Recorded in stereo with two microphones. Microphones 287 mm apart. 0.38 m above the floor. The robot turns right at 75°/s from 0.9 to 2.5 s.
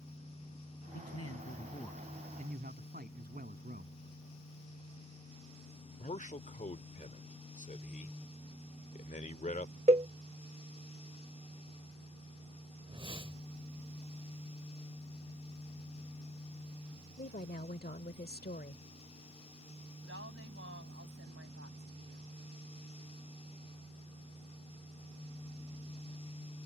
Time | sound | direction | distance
0.9 | a man speaking | 95° left | ?
6.0 | a man speaking | 25° left (ahead or behind) | ?
9.9 | a cowbell | 25° right (ahead or behind) | ?
12.9 | a whoosh | 20° right (ahead or behind) | ?
17.2 | a woman speaking | 35° left (ahead or behind) | ?
20.0 | a woman speaking | 50° right (ahead or behind) | ?